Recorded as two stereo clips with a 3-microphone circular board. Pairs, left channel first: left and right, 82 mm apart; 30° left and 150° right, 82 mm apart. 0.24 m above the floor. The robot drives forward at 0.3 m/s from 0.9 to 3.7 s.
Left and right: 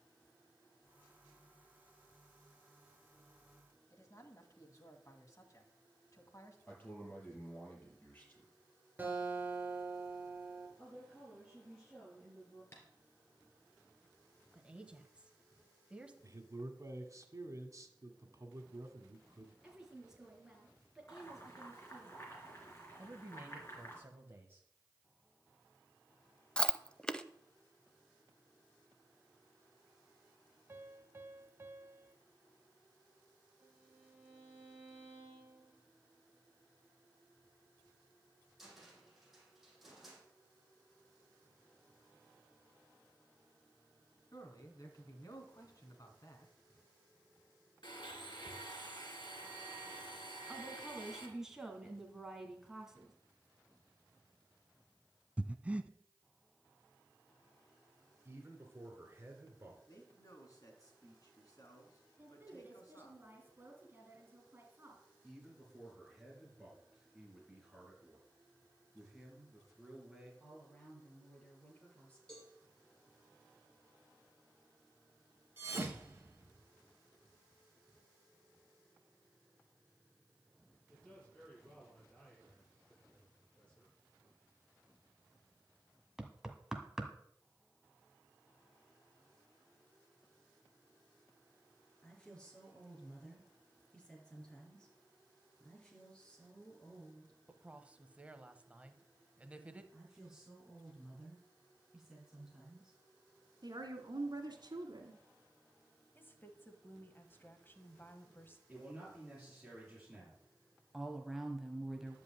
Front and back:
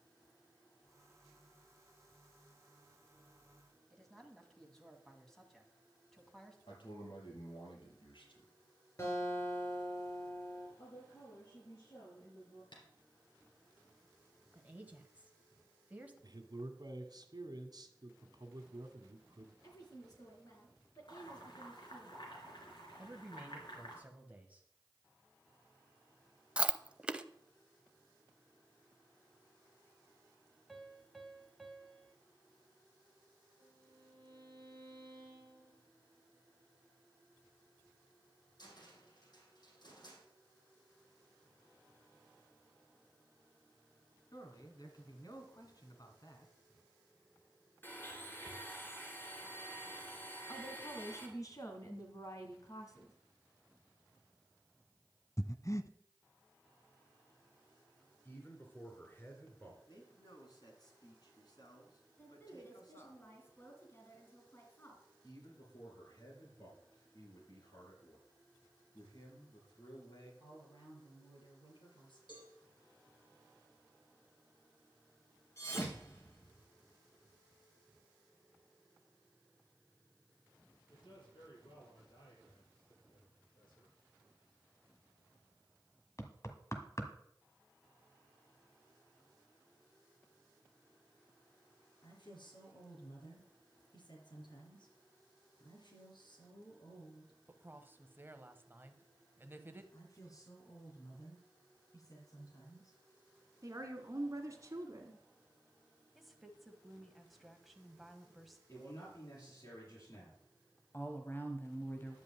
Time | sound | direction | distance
3.9 | a man speaking | 110° left | 2.0 m
6.7 | a man speaking | 20° left | 5 m
9.0 | a guitar | 20° right | 4.5 m
10.8 | a woman speaking | straight ahead | 6.5 m
12.7 | tapping | 30° left | 3 m
14.5 | a woman speaking | 135° right | 1.0 m
16.2 | a man speaking | 130° right | 1.6 m
19.6 | a woman speaking | 5° right | 4 m
21.1 | boiling | 35° left | 4 m
23.0 | a man speaking | 100° right | 1.3 m
26.6 | chewing | 150° left | 0.5 m
30.7 | a piano | 55° right | 1.3 m
33.6 | a violin | 5° left | 6 m
38.6 | a cupboard door | 5° right | 4 m
44.3 | a man speaking | 60° left | 2.5 m
47.8 | a blender | 90° left | 3 m
50.5 | a woman speaking | 5° right | 2 m
55.4 | breathing | 20° right | 0.6 m
58.2 | a man speaking | 30° right | 3.5 m
59.9 | a man speaking | 55° left | 3.5 m
62.2 | a woman speaking | 30° right | 4 m
65.2 | a man speaking | straight ahead | 5 m
70.4 | a woman speaking | 20° left | 5 m
72.3 | a cowbell | 10° left | 5.5 m
75.6 | a thud | 30° right | 2.5 m
80.9 | a man speaking | 15° left | 7.5 m
86.2 | knocking | 10° right | 1.4 m
92.0 | a woman speaking | 15° left | 5 m
97.5 | a woman speaking | 145° right | 1.0 m
99.9 | a woman speaking | 5° right | 3 m
103.6 | a woman speaking | 105° right | 2.5 m
106.2 | a woman speaking | 120° left | 1.4 m
108.7 | a man speaking | 5° right | 6 m
110.9 | a woman speaking | 5° right | 1.1 m